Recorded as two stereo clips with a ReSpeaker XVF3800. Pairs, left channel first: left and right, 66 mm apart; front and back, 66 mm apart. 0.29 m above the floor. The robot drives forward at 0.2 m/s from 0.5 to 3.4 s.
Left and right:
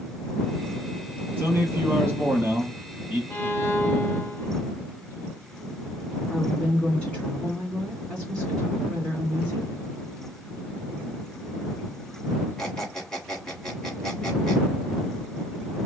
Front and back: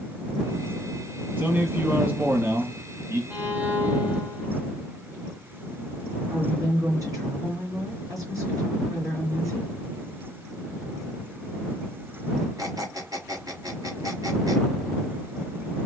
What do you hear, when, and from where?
1.3 s a man speaking: 130° right, 1.6 m; by 3.2 s 145° right, 1.8 m
3.3 s a violin: 140° left, 1.5 m
6.3 s a woman speaking: 170° left, 2.5 m
12.6 s a squeak: 170° left, 1.4 m